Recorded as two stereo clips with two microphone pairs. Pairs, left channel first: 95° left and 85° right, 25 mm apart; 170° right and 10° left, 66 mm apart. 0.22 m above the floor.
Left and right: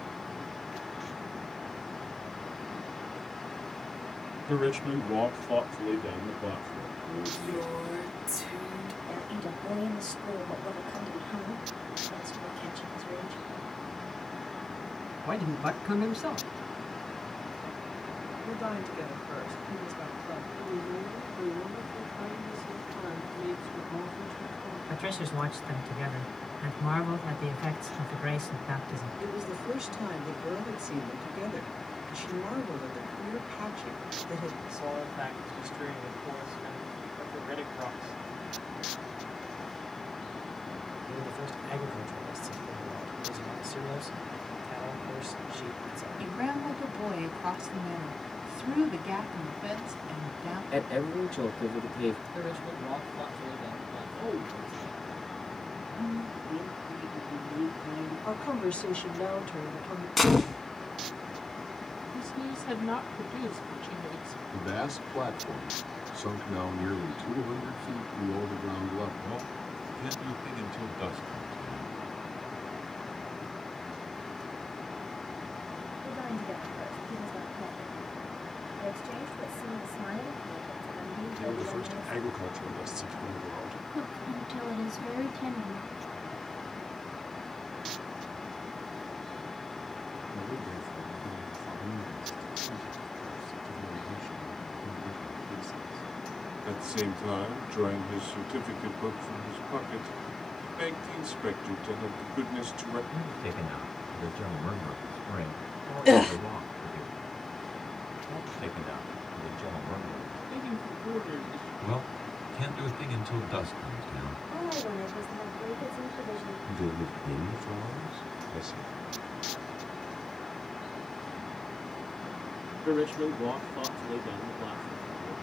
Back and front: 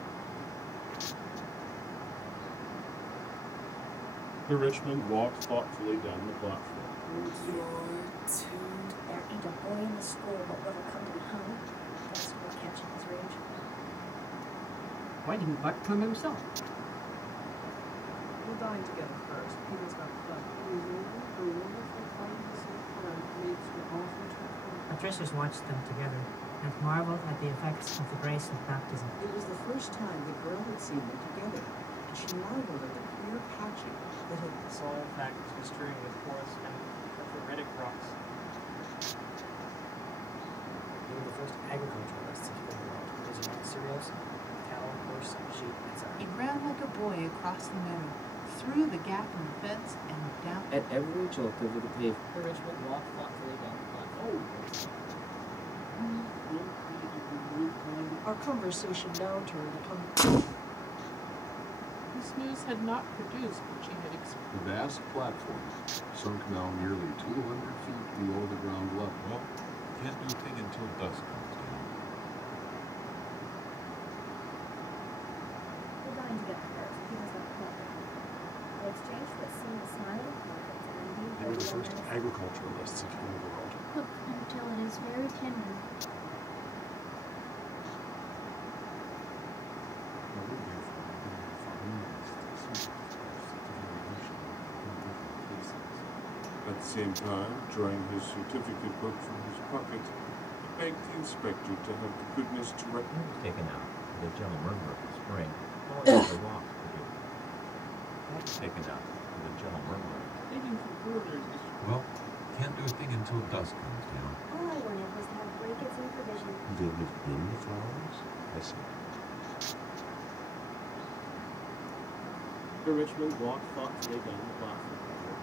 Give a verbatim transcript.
Richmond walked thoughtfully down the platform. You're tuned. There ain't a boy in the school but what'll come to be hung. That's what catching his rage. Why didn't Buck come himself? We'll dine together first. People's got club. Patricia's watched them together and marveled at the effects of the grace of baptism. It was the first time the girl had seen them together. She marveled at the queer patching that had... The soil, in fact, was strewn with porous and ferritic rocks. They were the first agriculturalists in the world, raising on cereals, cattle, horse, sheep, et cetera. He ran like a boy across the meadow, through the gap in the fence, and down... At every jolt over the pavement, the Richmond walked thoughtfully down the platform. Oh. Our conversation now turned upon... This news had not produced what she had expected. The vast platform, sunk now nearly two hundred feet below the ground level. Well, can't do a thing until dusk comes in. We're going together first. He does not play. They exchanged what seemed a smile of confidence. They were the first agriculturalists in the world. Cook until it is very tender. At the same time, drawing his certificate book from his pocket, he begged the inspector to have the goodness to recommend taken out for the general murder of the spring. The walk taken out for the general murder. Taken for order. Well, can't do a thing until dusk comes down. All I wanted was to have blankets and provisions. Do they live in the flowers? I see. The Richmond walked thoughtfully down the platform.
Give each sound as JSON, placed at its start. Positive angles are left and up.
{"t": 4.5, "sound": "a man speaking", "azimuth_deg": -20, "distance_m": 1.2}
{"t": 7.3, "sound": "a woman speaking", "azimuth_deg": 175, "distance_m": 2.5}
{"t": 9.1, "sound": "a woman speaking", "azimuth_deg": 150, "distance_m": 2.0}
{"t": 15.2, "sound": "a man speaking", "azimuth_deg": -5, "distance_m": 1.4}
{"t": 18.4, "sound": "a woman speaking", "azimuth_deg": 160, "distance_m": 1.8}
{"t": 20.6, "sound": "a woman speaking", "azimuth_deg": 175, "distance_m": 2.0}
{"t": 24.9, "sound": "a man speaking", "azimuth_deg": 165, "distance_m": 2.5}
{"t": 29.2, "sound": "a woman speaking", "azimuth_deg": -150, "distance_m": 1.7}
{"t": 34.7, "sound": "a man speaking", "azimuth_deg": -115, "distance_m": 1.5}
{"t": 41.1, "sound": "a man speaking", "azimuth_deg": -170, "distance_m": 1.6}
{"t": 46.2, "sound": "a woman speaking", "azimuth_deg": -85, "distance_m": 1.3}
{"t": 50.7, "sound": "a man speaking", "azimuth_deg": 125, "distance_m": 1.4}
{"t": 52.3, "sound": "a man speaking", "azimuth_deg": -165, "distance_m": 1.9}
{"t": 54.2, "sound": "a man speaking", "azimuth_deg": -120, "distance_m": 1.9}
{"t": 58.2, "sound": "a woman speaking", "azimuth_deg": 105, "distance_m": 1.5}
{"t": 60.2, "sound": "a gunshot", "azimuth_deg": 180, "distance_m": 0.7}
{"t": 62.1, "sound": "a woman speaking", "azimuth_deg": 85, "distance_m": 1.2}
{"t": 64.5, "sound": "a man speaking", "azimuth_deg": 180, "distance_m": 1.5}
{"t": 69.2, "sound": "a man speaking", "azimuth_deg": -75, "distance_m": 1.0}
{"t": 76.0, "sound": "a woman speaking", "azimuth_deg": 165, "distance_m": 1.7}
{"t": 81.4, "sound": "a man speaking", "azimuth_deg": -130, "distance_m": 1.1}
{"t": 83.9, "sound": "a woman speaking", "azimuth_deg": -175, "distance_m": 1.6}
{"t": 90.3, "sound": "a man speaking", "azimuth_deg": 175, "distance_m": 1.6}
{"t": 96.7, "sound": "a man speaking", "azimuth_deg": -140, "distance_m": 1.4}
{"t": 103.1, "sound": "a man speaking", "azimuth_deg": 105, "distance_m": 1.7}
{"t": 106.0, "sound": "a gasp", "azimuth_deg": 175, "distance_m": 1.7}
{"t": 108.3, "sound": "a man speaking", "azimuth_deg": 45, "distance_m": 1.0}
{"t": 110.5, "sound": "a man speaking", "azimuth_deg": 120, "distance_m": 1.3}
{"t": 111.8, "sound": "a man speaking", "azimuth_deg": 175, "distance_m": 2.5}
{"t": 114.5, "sound": "a woman speaking", "azimuth_deg": 95, "distance_m": 1.5}
{"t": 116.7, "sound": "a man speaking", "azimuth_deg": -60, "distance_m": 1.1}
{"t": 122.8, "sound": "a man speaking", "azimuth_deg": -130, "distance_m": 1.9}